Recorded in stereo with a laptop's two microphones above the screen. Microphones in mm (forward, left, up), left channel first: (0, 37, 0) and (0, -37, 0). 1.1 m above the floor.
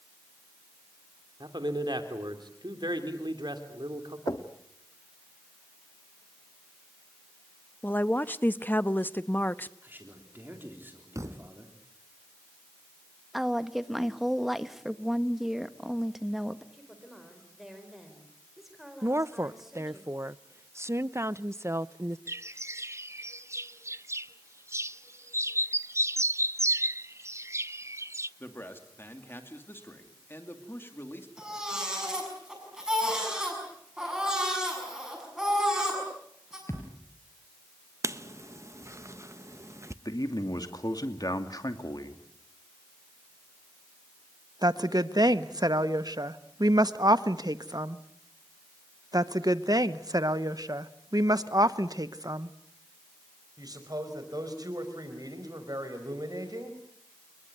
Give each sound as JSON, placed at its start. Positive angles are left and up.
{"t": 1.4, "sound": "a man speaking", "side_deg": -80, "distance_m": 3.0}
{"t": 4.3, "sound": "knocking", "side_deg": 55, "distance_m": 1.8}
{"t": 7.8, "sound": "a woman speaking", "side_deg": 25, "distance_m": 1.0}
{"t": 9.8, "sound": "a man speaking", "side_deg": -30, "distance_m": 3.0}
{"t": 11.2, "sound": "a thud", "side_deg": -40, "distance_m": 1.4}
{"t": 13.3, "sound": "a woman speaking", "side_deg": 0, "distance_m": 1.7}
{"t": 16.7, "sound": "a woman speaking", "side_deg": -5, "distance_m": 4.5}
{"t": 19.0, "sound": "a woman speaking", "side_deg": -40, "distance_m": 0.6}
{"t": 22.3, "sound": "a bird", "side_deg": -40, "distance_m": 0.6}
{"t": 28.4, "sound": "a man speaking", "side_deg": 30, "distance_m": 2.5}
{"t": 31.4, "sound": "a baby crying", "side_deg": -10, "distance_m": 7.5}
{"t": 36.7, "sound": "a thud", "side_deg": 40, "distance_m": 6.0}
{"t": 38.0, "sound": "writing", "side_deg": -40, "distance_m": 0.9}
{"t": 40.0, "sound": "a man speaking", "side_deg": 60, "distance_m": 2.5}
{"t": 44.6, "sound": "a woman speaking", "side_deg": -60, "distance_m": 1.2}
{"t": 49.1, "sound": "a woman speaking", "side_deg": -55, "distance_m": 1.2}
{"t": 53.6, "sound": "a man speaking", "side_deg": -60, "distance_m": 4.5}